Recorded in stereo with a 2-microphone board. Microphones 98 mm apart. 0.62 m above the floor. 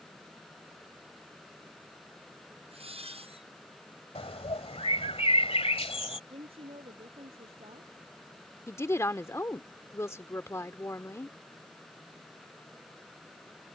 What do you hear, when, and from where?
2.7 s a squeak: 75° right (ahead or behind)
4.2 s a bird: 85° left
6.3 s a woman speaking: 75° right (ahead or behind)
8.7 s a woman speaking: 30° left (ahead or behind)